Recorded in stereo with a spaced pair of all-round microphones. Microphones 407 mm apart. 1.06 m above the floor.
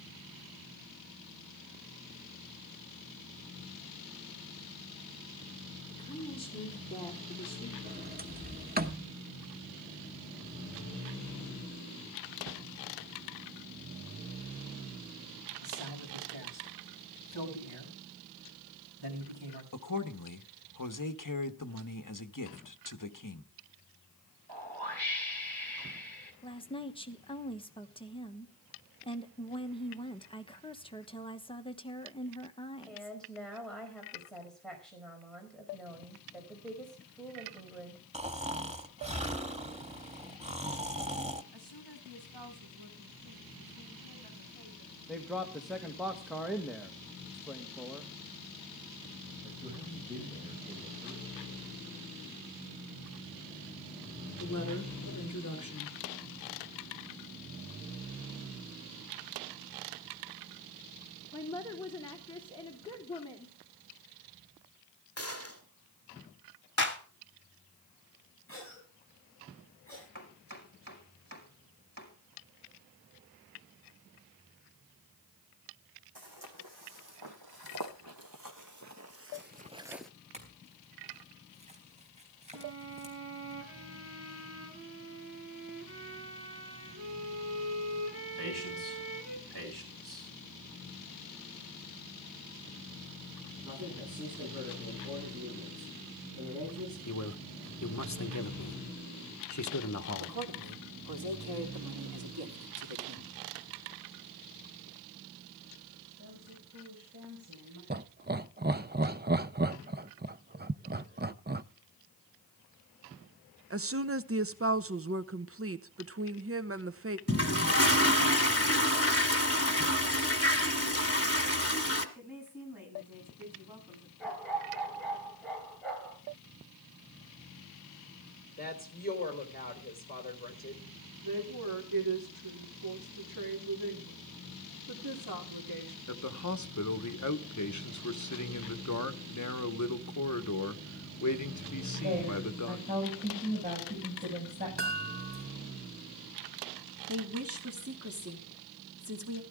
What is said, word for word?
Back to the sleep bag. Sound of his desk filled the air. Then he became a... Accordingly, Jose carried the money as a gift to the king. Last night she only spoke to him, and when he went, I cursed her till I saw the terror in her eyes. And now I have the satisfaction, Armand, of knowing that the biggest fool in England... As soon as the espouses were complete, they've dropped the second boxcar in there, explained Fuller. But you haven't been there in the first. The letter of introduction. My mother was an actress and a good woman. Patience, patience. Nothing has ceased in her to import his movements. In arrangements, you will, you must think of me. She stood in the hall. Accordingly, Jose carried the money as a gift to the king. That was a foolish fancy. As soon as the espousals were complete between him and the fake... It may seem late in the day to bid you welcome to... That's your lookout, his father grunted. They were, it is true, forced to trade with England. But this obligation... At the hospital, the outpatients were sitting in the dark, narrow little corridor, waiting to be seen hey, by the doctor. I was thinking about keeping to themselves. They wish for secrecy, since we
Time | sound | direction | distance
5.9 | a woman speaking | 15° left (ahead or behind) | 3.5 m
7.8 | a sliding door | 20° right (ahead or behind) | 1.0 m
12.5 | a whoosh | 80° right | 1.4 m
15.6 | a man speaking | 80° right | 6.5 m
19.7 | a man speaking | 50° left (ahead or behind) | 1.1 m
24.5 | a whoosh | 75° right (ahead or behind) | 4 m
26.4 | a woman speaking | 15° left (ahead or behind) | 1.1 m
32.9 | a woman speaking | centre (ahead or behind) | 4.5 m
38.1 | snoring | 15° right (ahead or behind) | 1.1 m
41.5 | a woman speaking | 75° right (ahead or behind) | 6 m
45.1 | a man speaking | centre (ahead or behind) | 1.6 m
49.4 | a man speaking | 15° right (ahead or behind) | 6 m
54.4 | a woman speaking | 45° left (ahead or behind) | 3 m
61.3 | a woman speaking | 10° left (ahead or behind) | 2.5 m
65.2 | a gunshot | 35° left (ahead or behind) | 2 m
66.8 | a clap | 45° left (ahead or behind) | 2 m
68.5 | a cough | 35° left (ahead or behind) | 7.5 m
70.2 | chopping | 80° right | 4.5 m
76.2 | footsteps | 70° right (ahead or behind) | 3.5 m
80.3 | a clink | 15° right (ahead or behind) | 4 m
82.5 | a violin | 30° right (ahead or behind) | 5.5 m
88.4 | a man speaking | 70° right (ahead or behind) | 8.5 m
93.6 | a man speaking | 10° right (ahead or behind) | 9.5 m
97.0 | a man speaking | 45° left (ahead or behind) | 1.0 m
100.2 | a man speaking | 65° right (ahead or behind) | 3.5 m
106.1 | a woman speaking | 35° right (ahead or behind) | 7 m
107.9 | laughter | 25° right (ahead or behind) | 0.5 m
113.7 | a woman speaking | 35° right (ahead or behind) | 0.6 m
117.3 | a toilet flushing | 35° left (ahead or behind) | 1.6 m
122.2 | a woman speaking | 5° right (ahead or behind) | 8.5 m
124.2 | a dog barking | centre (ahead or behind) | 9 m
128.6 | a woman speaking | 20° left (ahead or behind) | 3.5 m
131.2 | a woman speaking | 65° right (ahead or behind) | 3 m
136.1 | a man speaking | 45° left (ahead or behind) | 1.0 m
141.9 | a woman speaking | 20° right (ahead or behind) | 7.5 m
144.8 | a chime | 80° right | 3.5 m
147.1 | a woman speaking | 35° right (ahead or behind) | 2 m